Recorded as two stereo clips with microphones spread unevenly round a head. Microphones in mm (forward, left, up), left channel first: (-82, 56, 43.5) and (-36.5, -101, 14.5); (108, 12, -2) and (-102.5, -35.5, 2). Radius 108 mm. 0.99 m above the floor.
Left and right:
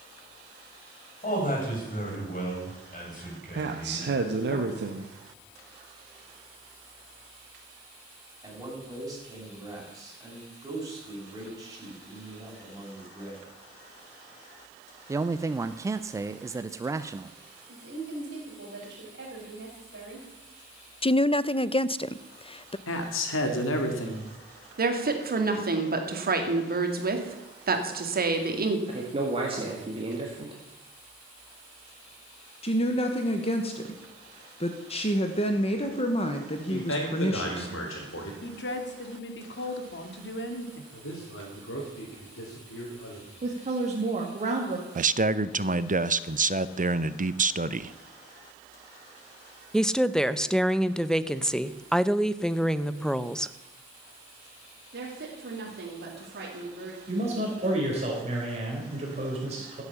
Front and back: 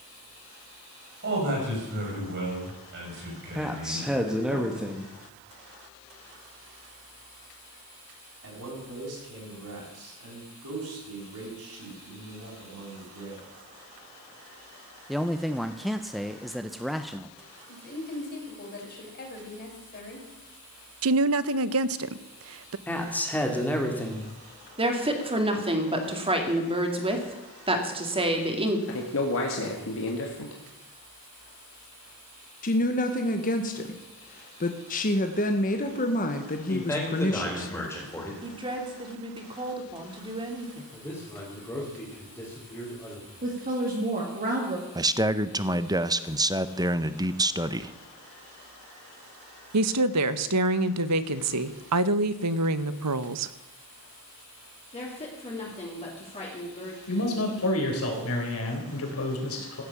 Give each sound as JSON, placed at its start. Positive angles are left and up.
{"t": 1.2, "sound": "a man speaking", "azimuth_deg": 150, "distance_m": 6.5}
{"t": 3.5, "sound": "a man speaking", "azimuth_deg": -80, "distance_m": 1.1}
{"t": 8.4, "sound": "a man speaking", "azimuth_deg": -145, "distance_m": 6.0}
{"t": 15.1, "sound": "a man speaking", "azimuth_deg": -75, "distance_m": 0.5}
{"t": 17.7, "sound": "a woman speaking", "azimuth_deg": -35, "distance_m": 5.0}
{"t": 21.0, "sound": "a woman speaking", "azimuth_deg": 170, "distance_m": 0.5}
{"t": 22.9, "sound": "a man speaking", "azimuth_deg": 95, "distance_m": 2.0}
{"t": 24.8, "sound": "a woman speaking", "azimuth_deg": -100, "distance_m": 2.5}
{"t": 28.9, "sound": "a man speaking", "azimuth_deg": -15, "distance_m": 1.9}
{"t": 32.6, "sound": "a woman speaking", "azimuth_deg": 50, "distance_m": 1.0}
{"t": 36.7, "sound": "a man speaking", "azimuth_deg": 95, "distance_m": 4.0}
{"t": 38.4, "sound": "a woman speaking", "azimuth_deg": 120, "distance_m": 2.0}
{"t": 40.9, "sound": "a man speaking", "azimuth_deg": 90, "distance_m": 3.5}
{"t": 43.4, "sound": "a woman speaking", "azimuth_deg": -115, "distance_m": 2.0}
{"t": 45.0, "sound": "a man speaking", "azimuth_deg": -95, "distance_m": 0.6}
{"t": 49.7, "sound": "a woman speaking", "azimuth_deg": -165, "distance_m": 0.7}
{"t": 54.9, "sound": "a woman speaking", "azimuth_deg": -50, "distance_m": 2.5}
{"t": 57.1, "sound": "a man speaking", "azimuth_deg": -10, "distance_m": 4.0}